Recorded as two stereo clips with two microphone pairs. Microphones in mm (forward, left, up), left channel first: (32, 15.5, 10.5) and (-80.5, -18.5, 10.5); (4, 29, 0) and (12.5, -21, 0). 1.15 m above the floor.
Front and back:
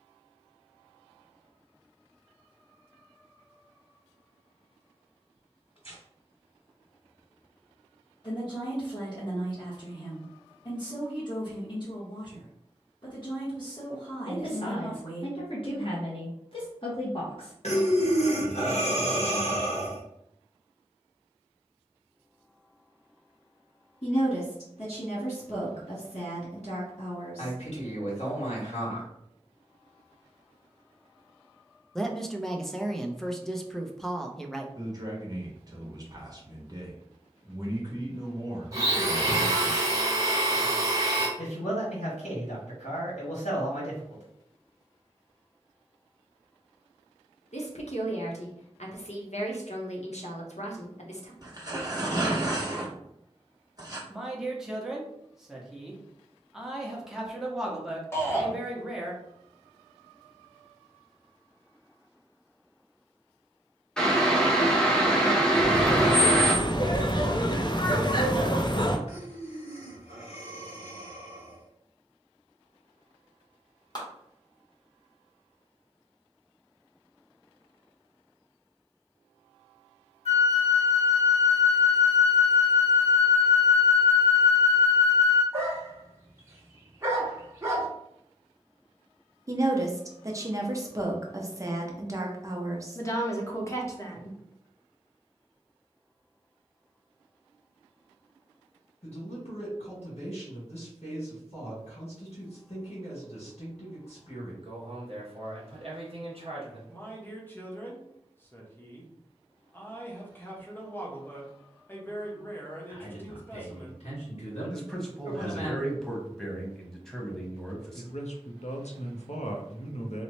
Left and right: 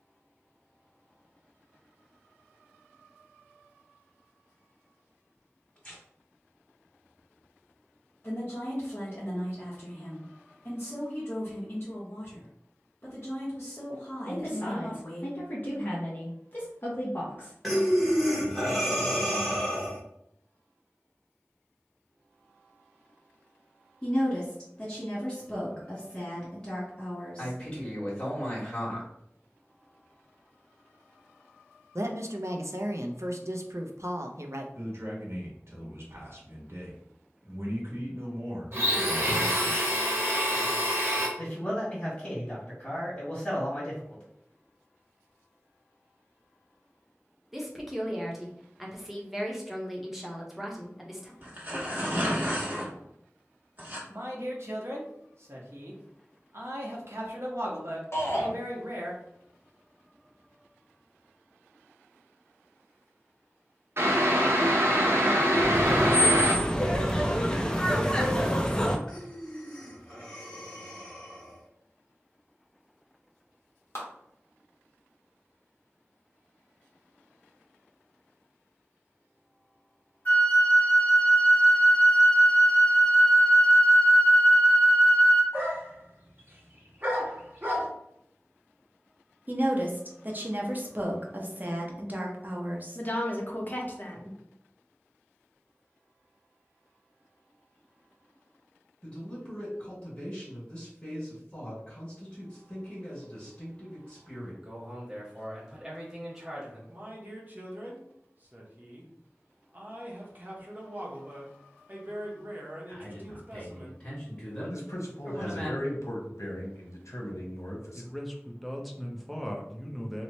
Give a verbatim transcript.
Then the giant fled in the night after him, and so he drove him into a water. But the giant was so high and that he could not wade. I never do have any. This ugly box. He noticed that she never spoke of sad and dark hours. I pity you with all my heart. Let Mister Magatherion first disprove Paul, he read. The dragon ate till it was past midday, and when he could eat no more. If you will let me have Katie, Doctor Carr, it will settle all my difficulty. This peculiarity I perceive very strongly in Charlotte's writing at this time. My dear children, said he, I have captured a wogglebug, a very rare. He noticed that she never spoke of sad and dark hours. Madame is a coquette, then. The deliberate cultivation of this phase of thought constitutes thinking as a distinctive experience. Go home, therefore, and put everything in charge of them. My dear children, said he, I have captured a wogglebug, a very rare and interesting specimen. I did not pay attention to them. This principle has a very important bearing in determining your emphasis. It rests with Dodson and Fogg. You know that.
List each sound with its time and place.
5.8 s tearing paper: 40° left, 1.8 m
8.2 s a woman speaking: 65° left, 1.1 m
14.2 s a woman speaking: 55° left, 0.8 m
17.6 s breathing: 15° left, 1.0 m
24.0 s a woman speaking: 30° left, 1.8 m
27.4 s a man speaking: 35° left, 1.4 m
31.9 s a woman speaking: 75° right, 0.5 m
34.8 s a man speaking: 110° right, 1.0 m
38.7 s a blender: 110° right, 1.1 m
41.4 s a man speaking: 35° left, 1.7 m
47.5 s a woman speaking: 5° left, 0.8 m
51.4 s tearing paper: 120° right, 0.9 m
54.1 s a man speaking: 80° right, 0.9 m
58.1 s a shout: 85° left, 1.2 m
64.0 s boiling: 70° right, 0.7 m
65.5 s laughter: 35° left, 0.5 m
69.1 s breathing: 25° left, 1.7 m
74.0 s a clap: 70° left, 1.1 m
80.2 s a flute: 45° left, 1.5 m
85.5 s a dog barking: 105° right, 0.9 m
89.5 s a woman speaking: 115° right, 0.7 m
93.0 s a woman speaking: 70° left, 0.8 m
99.0 s a man speaking: 30° left, 1.8 m
104.6 s a man speaking: 160° right, 1.0 m
106.9 s a man speaking: 50° right, 0.9 m
112.9 s a man speaking: 45° left, 1.6 m
114.7 s a man speaking: 105° left, 0.9 m
118.0 s a man speaking: 10° left, 0.6 m